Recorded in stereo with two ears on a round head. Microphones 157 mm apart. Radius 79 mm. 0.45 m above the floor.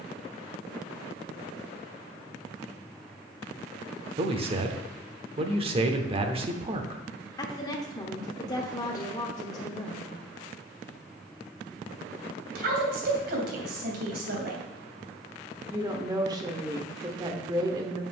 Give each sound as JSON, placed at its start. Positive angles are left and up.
{"t": 4.2, "sound": "a man speaking", "side_deg": -30, "distance_m": 1.0}
{"t": 7.4, "sound": "a woman speaking", "side_deg": 20, "distance_m": 1.0}
{"t": 12.6, "sound": "a woman speaking", "side_deg": -60, "distance_m": 3.0}
{"t": 15.7, "sound": "a woman speaking", "side_deg": -25, "distance_m": 1.3}